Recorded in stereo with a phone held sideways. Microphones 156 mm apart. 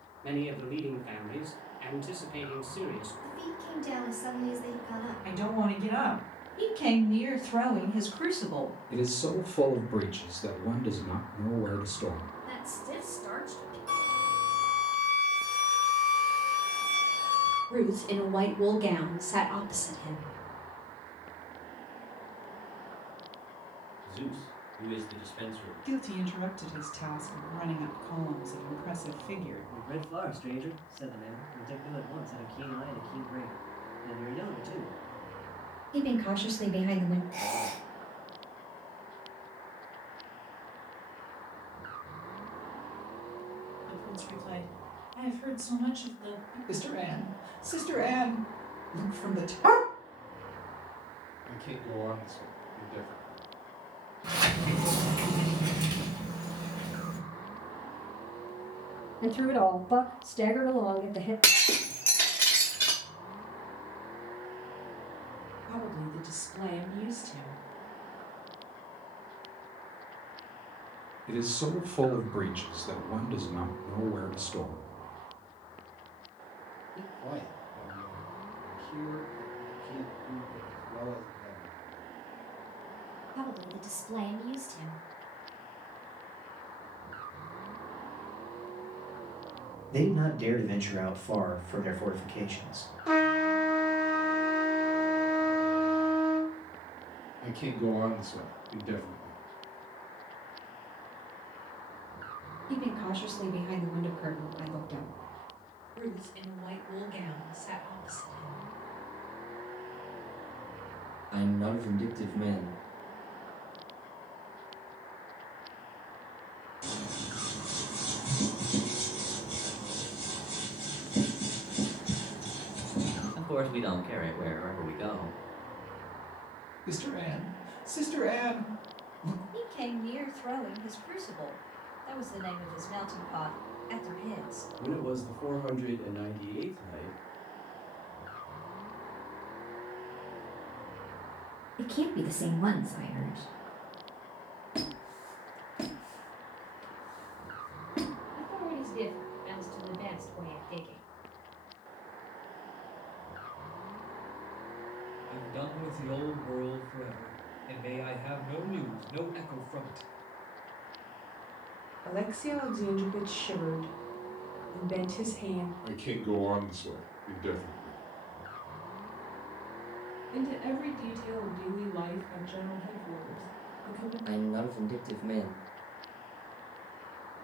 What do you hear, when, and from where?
0.2 s a man speaking: 35° right (ahead or behind), 1.0 m
3.2 s a woman speaking: 65° right (ahead or behind), 1.2 m
5.2 s a woman speaking: 70° right (ahead or behind), 1.7 m
6.6 s a woman speaking: 60° right (ahead or behind), 1.4 m
8.9 s a man speaking: 40° left (ahead or behind), 0.7 m
12.5 s a woman speaking: 15° right (ahead or behind), 0.9 m
13.9 s a flute: 60° right (ahead or behind), 1.6 m
17.7 s a woman speaking: 20° right (ahead or behind), 0.8 m
24.0 s a man speaking: 65° right (ahead or behind), 1.8 m
25.9 s a woman speaking: 40° left (ahead or behind), 0.6 m
29.7 s a man speaking: 10° right (ahead or behind), 1.5 m
35.9 s a woman speaking: 65° right (ahead or behind), 1.7 m
37.3 s a squeak: 65° right (ahead or behind), 1.7 m
43.9 s a woman speaking: 45° right (ahead or behind), 1.4 m
46.7 s a man speaking: 40° right (ahead or behind), 1.2 m
49.6 s a dog barking: 65° right (ahead or behind), 1.8 m
51.5 s a man speaking: 55° right (ahead or behind), 1.0 m
54.2 s a sliding door: 25° right (ahead or behind), 0.5 m
59.2 s a woman speaking: 25° left (ahead or behind), 0.6 m
61.4 s breaking glass: 15° left (ahead or behind), 0.6 m
65.7 s a woman speaking: 65° right (ahead or behind), 1.1 m
71.3 s a man speaking: 10° right (ahead or behind), 0.6 m
77.0 s a man speaking: 60° right (ahead or behind), 1.7 m
83.3 s a woman speaking: 45° right (ahead or behind), 0.5 m
89.9 s a man speaking: 45° right (ahead or behind), 1.1 m
93.1 s a trumpet: 5° right (ahead or behind), 0.7 m
97.4 s a man speaking: 55° right (ahead or behind), 1.1 m
102.7 s a woman speaking: 30° right (ahead or behind), 1.1 m
106.0 s a woman speaking: 55° right (ahead or behind), 1.5 m
111.3 s a man speaking: 45° right (ahead or behind), 0.8 m
116.8 s scissors: 40° left (ahead or behind), 0.8 m
123.3 s a man speaking: 10° right (ahead or behind), 0.7 m
126.9 s a man speaking: 35° right (ahead or behind), 1.4 m
129.5 s a woman speaking: 50° right (ahead or behind), 1.3 m
134.8 s a man speaking: 20° left (ahead or behind), 0.8 m
141.8 s a woman speaking: 65° right (ahead or behind), 0.6 m
144.8 s a squeak: 5° right (ahead or behind), 0.7 m
148.4 s a woman speaking: 70° right (ahead or behind), 1.6 m
155.3 s a man speaking: 55° right (ahead or behind), 0.8 m
162.1 s a woman speaking: 10° left (ahead or behind), 0.6 m
165.8 s a man speaking: 45° right (ahead or behind), 1.2 m
170.3 s a woman speaking: 65° right (ahead or behind), 1.2 m
174.2 s a man speaking: 70° right (ahead or behind), 0.6 m